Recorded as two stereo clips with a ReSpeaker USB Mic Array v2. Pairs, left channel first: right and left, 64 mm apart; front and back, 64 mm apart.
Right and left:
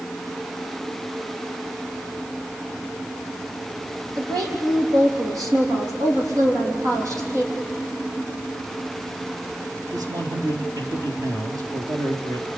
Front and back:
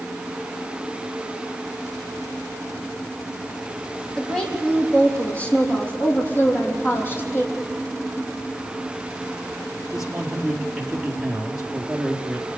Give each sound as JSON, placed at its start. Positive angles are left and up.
{"t": 4.2, "sound": "a woman speaking", "azimuth_deg": 80, "distance_m": 6.5}
{"t": 9.9, "sound": "a man speaking", "azimuth_deg": 100, "distance_m": 3.5}